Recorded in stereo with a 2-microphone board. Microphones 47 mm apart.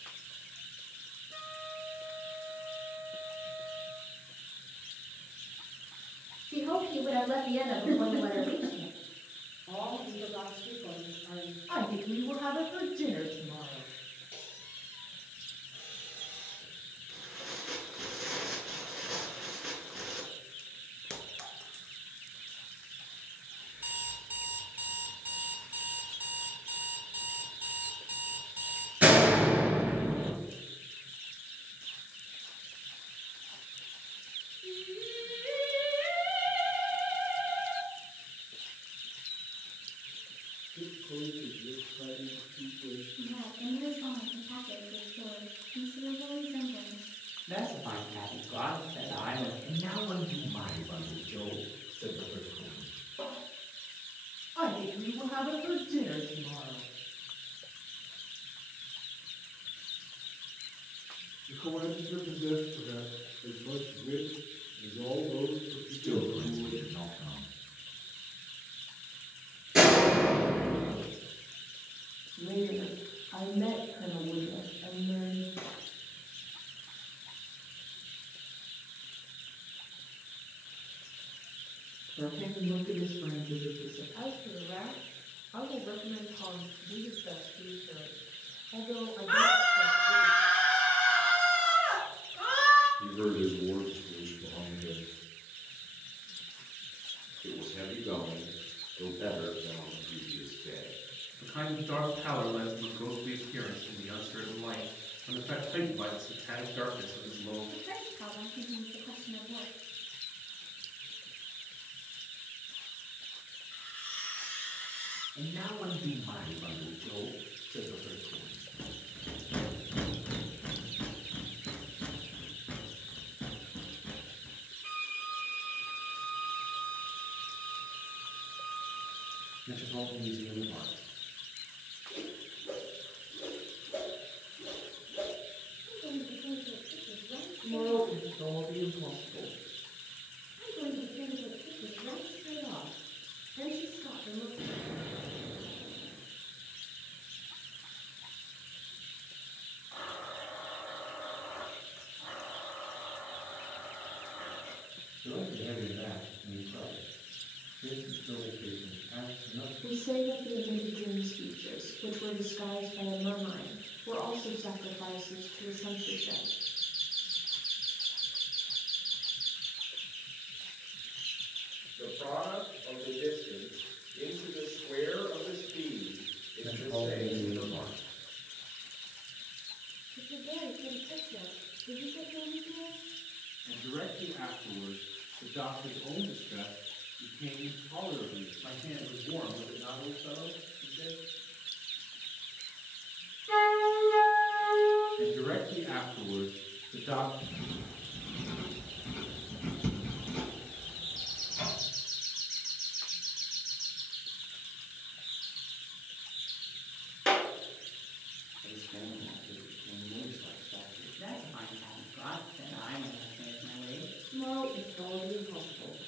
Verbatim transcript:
She hoped he would have let the end up before the letter reached him. All in the last people are... I think we will have it for dinner tomorrow. That's a fine cat. God said I would. And now undo my bundle, Joe, said the first crone. I think we will have it for dinner tomorrow. The Coenza possessed perhaps as much wit as all those still Coenza did not come. Later, I met Colonel Woodruff and learned D'Artagnan looked at his friends as if to say, as for the rat, I will recommend Tom do his best to repair it, although I don't expect it. He heard his warden's voice behind him. It was heavy going, though better than on the previous day. A kind of dark pallor lent him a ghostly appearance in the uncertain light, an effect heightened by the satanic darkness of his low. The French problem continues the question of work. And now undo my bundle, Joe, said the first one. Metropolitan Museum of Art. Tomorrow it will all be impossible. I'm going to pretend to take pictures right straight off. Then she stopped and looked at me. Delighted to have you back in Prague. Francis Philip Bacon asks enough. We say that the Amida speeches, which were disguised by a murmuring, were also sacrifices to the censorship. The product of the distance into the square of the speed is the same. It's a very pretty picture. Isn't it, Louis dear? And directly afterwards, the doctor's own distress became intolerably. My hand was warm, was it not, old fellow? He said. And directly afterwards, the doctor. That's a fine cat. God said I would have finished my way. Tomorrow it will all be impossible.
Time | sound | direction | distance
1.3 | a trumpet | 30° right (ahead or behind) | 0.8 m
6.5 | a woman speaking | 40° right (ahead or behind) | 1.5 m
7.8 | a giggle | 35° left (ahead or behind) | 1.7 m
9.7 | a woman speaking | 25° left (ahead or behind) | 1.4 m
11.7 | a woman speaking | 10° left (ahead or behind) | 1.8 m
14.3 | a squeak | 35° left (ahead or behind) | 2 m
17.1 | tearing paper | centre (ahead or behind) | 1.2 m
21.1 | a clink | 15° left (ahead or behind) | 0.8 m
23.7 | an alarm clock | 35° right (ahead or behind) | 0.7 m
29.0 | a door slam | 30° right (ahead or behind) | 1.0 m
34.6 | singing | 25° right (ahead or behind) | 1.5 m
39.3 | a chime | 15° left (ahead or behind) | 0.8 m
40.7 | a man speaking | 15° right (ahead or behind) | 1.5 m
43.2 | a woman speaking | 5° left (ahead or behind) | 2 m
47.5 | a man speaking | 5° right (ahead or behind) | 1.9 m
49.6 | a man speaking | 50° left (ahead or behind) | 2.5 m
53.2 | a cupboard door | 40° left (ahead or behind) | 1.6 m
54.5 | a woman speaking | centre (ahead or behind) | 1.2 m
61.5 | a man speaking | 30° left (ahead or behind) | 1.9 m
65.9 | a man speaking | 5° left (ahead or behind) | 1.3 m
69.8 | a door slam | 10° right (ahead or behind) | 1.4 m
72.4 | a woman speaking | 35° left (ahead or behind) | 1.8 m
75.6 | crushing | 60° left (ahead or behind) | 0.5 m
82.2 | a woman speaking | 25° left (ahead or behind) | 1.3 m
84.1 | a woman speaking | 40° left (ahead or behind) | 1.5 m
89.3 | a scream | 30° left (ahead or behind) | 1.8 m
93.0 | a man speaking | centre (ahead or behind) | 1.1 m
97.4 | a man speaking | 20° right (ahead or behind) | 1.5 m
101.4 | a man speaking | 5° right (ahead or behind) | 1.7 m
107.7 | a woman speaking | 45° left (ahead or behind) | 1.6 m
113.7 | cutlery clinking | 30° left (ahead or behind) | 1.0 m
115.3 | a man speaking | 10° right (ahead or behind) | 1.2 m
118.7 | a rattle | 30° left (ahead or behind) | 0.6 m
124.8 | a violin | 30° left (ahead or behind) | 1.0 m
129.7 | a man speaking | 5° right (ahead or behind) | 1.7 m
132.1 | a whoosh | 45° left (ahead or behind) | 1.5 m
135.8 | a woman speaking | 15° left (ahead or behind) | 2 m
137.6 | a woman speaking | 25° right (ahead or behind) | 1.4 m
140.6 | a woman speaking | 35° right (ahead or behind) | 1.5 m
144.6 | an explosion | 35° right (ahead or behind) | 1.1 m
149.9 | a blender | 70° left (ahead or behind) | 2 m
155.2 | a man speaking | 25° right (ahead or behind) | 2.0 m
159.8 | a woman speaking | 20° left (ahead or behind) | 1.1 m
166.0 | a doorbell | centre (ahead or behind) | 1.6 m
172.0 | a man speaking | 10° left (ahead or behind) | 1.7 m
176.6 | a man speaking | 30° right (ahead or behind) | 1.2 m
180.2 | a woman speaking | centre (ahead or behind) | 1.9 m
183.7 | a man speaking | 20° left (ahead or behind) | 1.6 m
188.6 | a man speaking | 25° left (ahead or behind) | 2.0 m
193.5 | a flute | 40° left (ahead or behind) | 1.1 m
195.2 | a man speaking | 25° left (ahead or behind) | 1.4 m
197.4 | writing | 20° left (ahead or behind) | 2 m
201.0 | a doorbell | 5° left (ahead or behind) | 1.9 m
207.3 | a clap | 15° left (ahead or behind) | 1.1 m
208.6 | a man speaking | 10° right (ahead or behind) | 1.3 m
211.2 | a man speaking | 15° left (ahead or behind) | 1.1 m
214.3 | a woman speaking | 5° left (ahead or behind) | 1.1 m